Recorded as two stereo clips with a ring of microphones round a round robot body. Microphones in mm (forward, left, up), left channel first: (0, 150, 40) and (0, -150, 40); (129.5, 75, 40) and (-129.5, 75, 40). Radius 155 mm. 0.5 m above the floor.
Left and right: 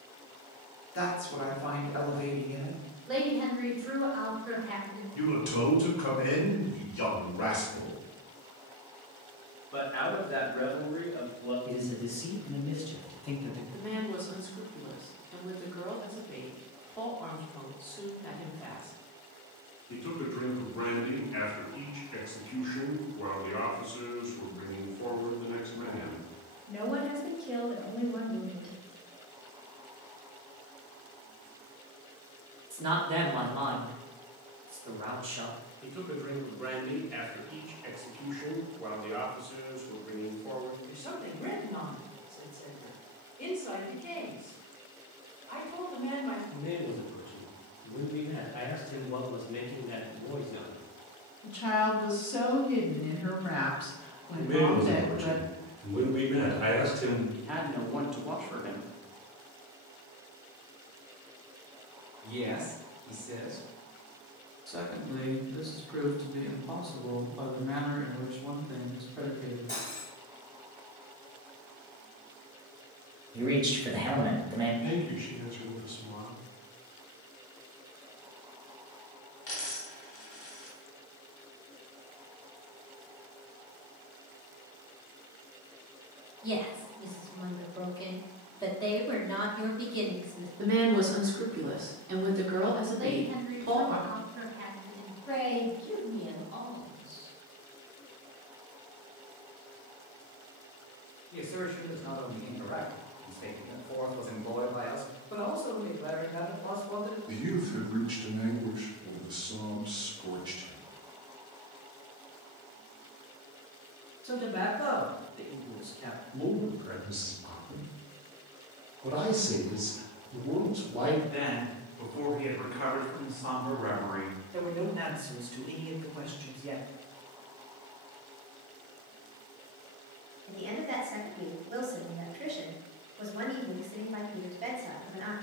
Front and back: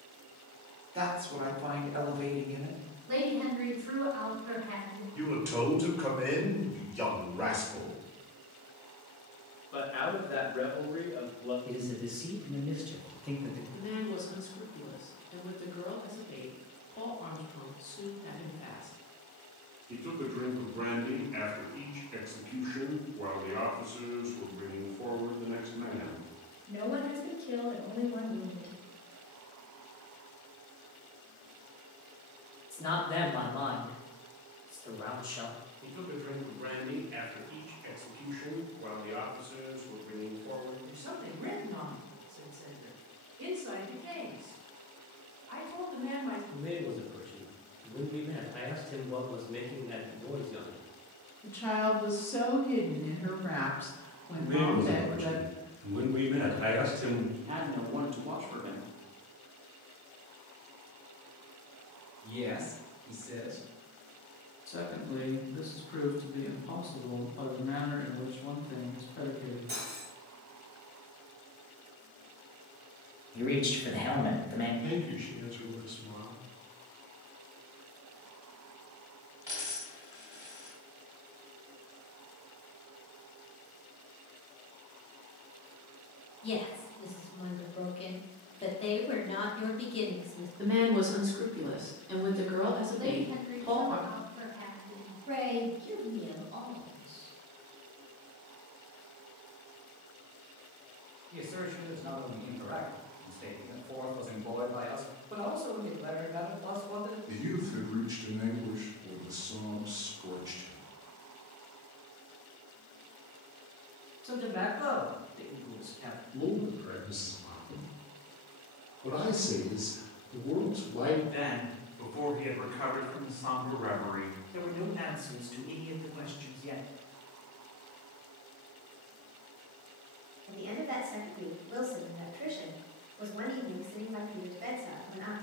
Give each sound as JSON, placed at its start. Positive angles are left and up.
{"t": 0.9, "sound": "a woman speaking", "azimuth_deg": 115, "distance_m": 1.3}
{"t": 3.1, "sound": "a woman speaking", "azimuth_deg": -175, "distance_m": 1.3}
{"t": 5.1, "sound": "a man speaking", "azimuth_deg": 100, "distance_m": 1.5}
{"t": 9.7, "sound": "a man speaking", "azimuth_deg": 10, "distance_m": 1.1}
{"t": 11.7, "sound": "a man speaking", "azimuth_deg": 100, "distance_m": 0.7}
{"t": 13.7, "sound": "a woman speaking", "azimuth_deg": 15, "distance_m": 0.8}
{"t": 19.9, "sound": "a man speaking", "azimuth_deg": 120, "distance_m": 1.8}
{"t": 26.7, "sound": "a woman speaking", "azimuth_deg": -5, "distance_m": 0.9}
{"t": 32.7, "sound": "a man speaking", "azimuth_deg": -55, "distance_m": 0.7}
{"t": 35.8, "sound": "a man speaking", "azimuth_deg": -175, "distance_m": 1.0}
{"t": 40.8, "sound": "a woman speaking", "azimuth_deg": 150, "distance_m": 1.2}
{"t": 46.5, "sound": "a man speaking", "azimuth_deg": 85, "distance_m": 0.7}
{"t": 51.4, "sound": "a woman speaking", "azimuth_deg": 80, "distance_m": 1.0}
{"t": 54.4, "sound": "a man speaking", "azimuth_deg": 180, "distance_m": 1.4}
{"t": 57.3, "sound": "a woman speaking", "azimuth_deg": -175, "distance_m": 0.7}
{"t": 62.2, "sound": "a man speaking", "azimuth_deg": -115, "distance_m": 1.1}
{"t": 64.7, "sound": "a man speaking", "azimuth_deg": 0, "distance_m": 1.0}
{"t": 69.7, "sound": "cutlery clinking", "azimuth_deg": 170, "distance_m": 1.3}
{"t": 73.3, "sound": "a man speaking", "azimuth_deg": -20, "distance_m": 0.9}
{"t": 74.8, "sound": "a man speaking", "azimuth_deg": 140, "distance_m": 1.7}
{"t": 79.5, "sound": "a dropped coin", "azimuth_deg": 100, "distance_m": 1.6}
{"t": 86.4, "sound": "a woman speaking", "azimuth_deg": 30, "distance_m": 0.8}
{"t": 90.6, "sound": "a woman speaking", "azimuth_deg": -110, "distance_m": 1.0}
{"t": 93.0, "sound": "a woman speaking", "azimuth_deg": -115, "distance_m": 0.8}
{"t": 95.3, "sound": "a man speaking", "azimuth_deg": 125, "distance_m": 1.7}
{"t": 101.3, "sound": "a man speaking", "azimuth_deg": 130, "distance_m": 1.3}
{"t": 107.3, "sound": "a man speaking", "azimuth_deg": -130, "distance_m": 0.8}
{"t": 114.2, "sound": "a man speaking", "azimuth_deg": 25, "distance_m": 1.4}
{"t": 116.3, "sound": "a man speaking", "azimuth_deg": -20, "distance_m": 1.1}
{"t": 121.3, "sound": "a woman speaking", "azimuth_deg": 40, "distance_m": 1.3}
{"t": 124.5, "sound": "a man speaking", "azimuth_deg": -30, "distance_m": 1.0}
{"t": 130.5, "sound": "a woman speaking", "azimuth_deg": -145, "distance_m": 0.8}